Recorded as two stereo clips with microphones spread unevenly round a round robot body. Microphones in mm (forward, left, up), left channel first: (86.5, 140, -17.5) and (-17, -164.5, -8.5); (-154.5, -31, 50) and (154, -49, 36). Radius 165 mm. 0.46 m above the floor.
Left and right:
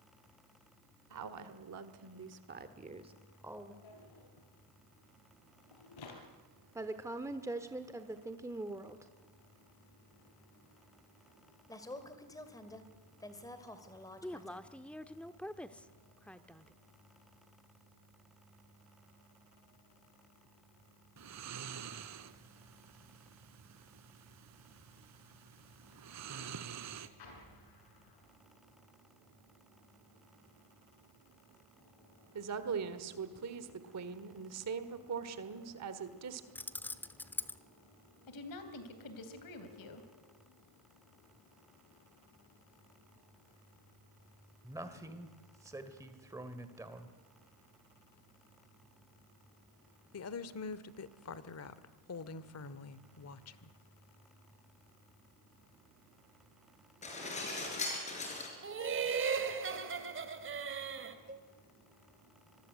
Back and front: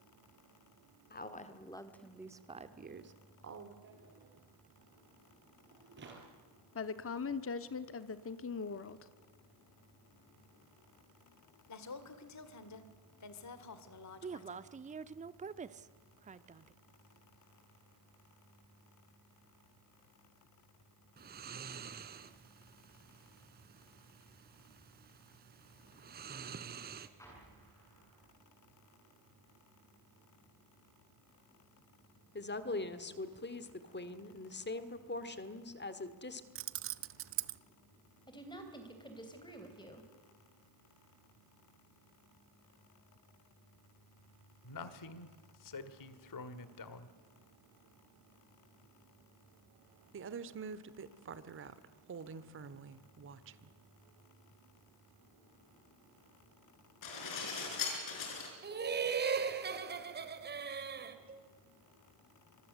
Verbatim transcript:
How I have loved him these five years. Oh. By the common judgment of the thinking world. Let all cook until tender, then serve hot on a large We have platter. Lost a year to no purpose, cried Duncan. His ugliness would please the queen in the same proportions as it dis- I do not think it could disagree with you. Nothing, said he, throwing it down. The others moved a bit farther out, holding firmly, watching.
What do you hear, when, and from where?
1.1 s a woman speaking: 130° right, 1.8 m; by 3.7 s 20° right, 2.0 m
3.8 s a drawer: 55° left, 4 m
6.8 s a woman speaking: 170° left, 0.8 m
11.7 s a woman speaking: 150° left, 1.9 m
14.2 s a woman speaking: 5° right, 0.8 m
21.2 s snoring: 65° right, 1.3 m
27.2 s an explosion: 95° left, 6.5 m
32.4 s a woman speaking: 135° right, 1.7 m
36.5 s keys jangling: 10° right, 0.8 m
38.3 s a woman speaking: 100° left, 3 m
44.6 s a man speaking: 170° left, 1.6 m
50.1 s a woman speaking: 40° left, 1.2 m
57.0 s dishes clattering: 145° left, 4.5 m
58.6 s laughter: 60° right, 3 m
61.3 s a cowbell: 50° right, 1.5 m